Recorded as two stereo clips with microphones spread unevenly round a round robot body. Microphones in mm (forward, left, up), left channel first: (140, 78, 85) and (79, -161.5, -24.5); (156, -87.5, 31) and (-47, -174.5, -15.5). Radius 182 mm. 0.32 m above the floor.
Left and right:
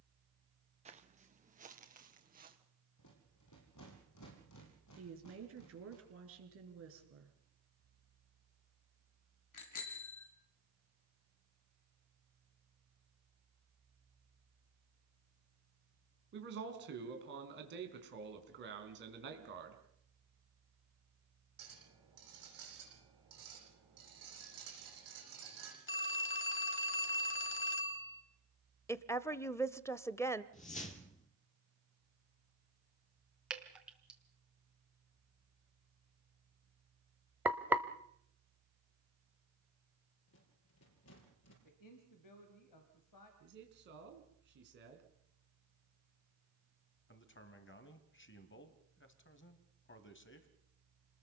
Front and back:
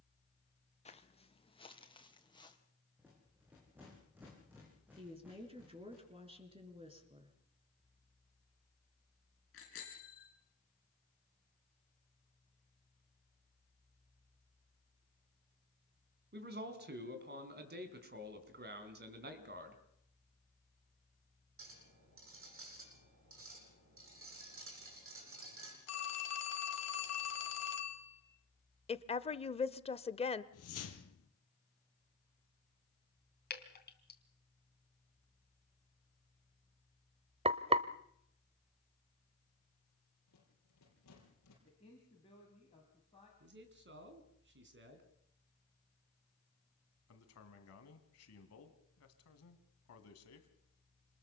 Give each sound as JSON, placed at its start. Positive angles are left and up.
{"t": 0.8, "sound": "footsteps", "azimuth_deg": -35, "distance_m": 2.5}
{"t": 3.0, "sound": "a rattle", "azimuth_deg": 115, "distance_m": 3.5}
{"t": 5.0, "sound": "a woman speaking", "azimuth_deg": -95, "distance_m": 5.0}
{"t": 9.5, "sound": "a bicycle bell", "azimuth_deg": 80, "distance_m": 3.0}
{"t": 16.3, "sound": "a man speaking", "azimuth_deg": -125, "distance_m": 3.5}
{"t": 21.6, "sound": "a clink", "azimuth_deg": -140, "distance_m": 8.5}
{"t": 25.9, "sound": "a phone ringing", "azimuth_deg": 25, "distance_m": 1.8}
{"t": 28.9, "sound": "a woman speaking", "azimuth_deg": -40, "distance_m": 0.9}
{"t": 30.5, "sound": "a whoosh", "azimuth_deg": 15, "distance_m": 2.5}
{"t": 33.5, "sound": "dripping", "azimuth_deg": -25, "distance_m": 3.0}
{"t": 37.5, "sound": "frying", "azimuth_deg": -145, "distance_m": 0.8}
{"t": 40.3, "sound": "a rattle", "azimuth_deg": 55, "distance_m": 5.5}
{"t": 41.6, "sound": "a man speaking", "azimuth_deg": 100, "distance_m": 2.0}
{"t": 43.4, "sound": "a man speaking", "azimuth_deg": -135, "distance_m": 2.5}
{"t": 47.1, "sound": "a man speaking", "azimuth_deg": 25, "distance_m": 2.5}